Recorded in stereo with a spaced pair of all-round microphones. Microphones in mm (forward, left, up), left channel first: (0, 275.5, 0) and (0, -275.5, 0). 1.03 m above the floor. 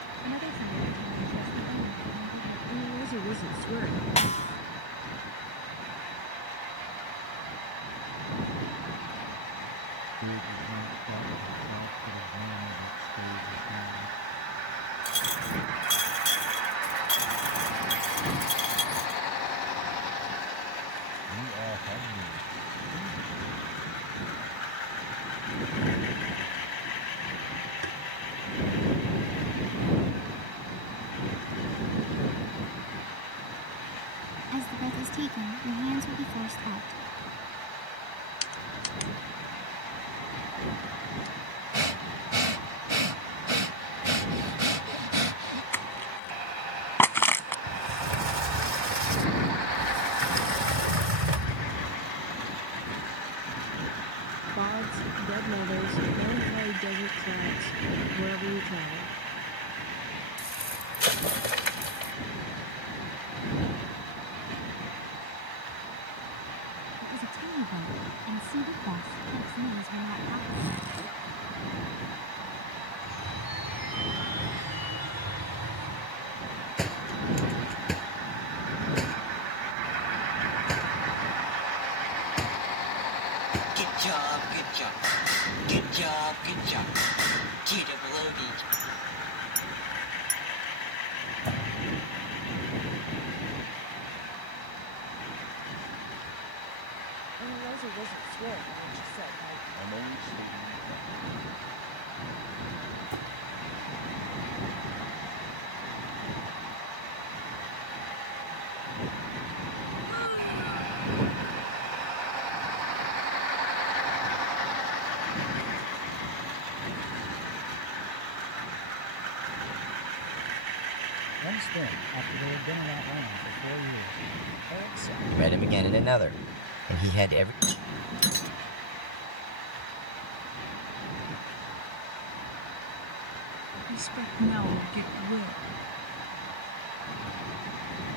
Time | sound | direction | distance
0.2 | a woman speaking | 40° right (ahead or behind) | ?
2.7 | a woman speaking | 20° left (ahead or behind) | ?
4.2 | a snare drum | 10° left (ahead or behind) | ?
10.2 | a man speaking | 40° right (ahead or behind) | ?
15.1 | a clink | 75° right (ahead or behind) | ?
21.3 | a man speaking | 15° right (ahead or behind) | ?
27.8 | tapping | 40° right (ahead or behind) | ?
34.5 | a woman speaking | 15° right (ahead or behind) | ?
38.4 | crushing | 40° left (ahead or behind) | ?
41.7 | breathing | 70° right (ahead or behind) | ?
45.7 | crushing | 5° left (ahead or behind) | ?
47.7 | a sliding door | 80° right | ?
54.6 | a woman speaking | 20° right (ahead or behind) | ?
60.4 | an explosion | 75° left (ahead or behind) | ?
67.0 | a woman speaking | 45° right (ahead or behind) | ?
70.5 | a zipper | 5° right (ahead or behind) | ?
73.0 | a phone ringing | 35° right (ahead or behind) | ?
76.8 | a door slam | centre (ahead or behind) | ?
83.8 | singing | 70° left (ahead or behind) | ?
88.7 | a clink | 80° right | ?
91.5 | a squeak | 70° left (ahead or behind) | ?
97.4 | a woman speaking | 70° right (ahead or behind) | ?
99.7 | a man speaking | 65° right (ahead or behind) | ?
103.1 | a squeak | 60° right (ahead or behind) | ?
110.1 | a scream | 50° right (ahead or behind) | ?
121.4 | a man speaking | 60° right (ahead or behind) | ?
125.3 | a man speaking | 50° right (ahead or behind) | ?
127.6 | a rattle | 25° right (ahead or behind) | ?
133.9 | a woman speaking | 55° right (ahead or behind) | ?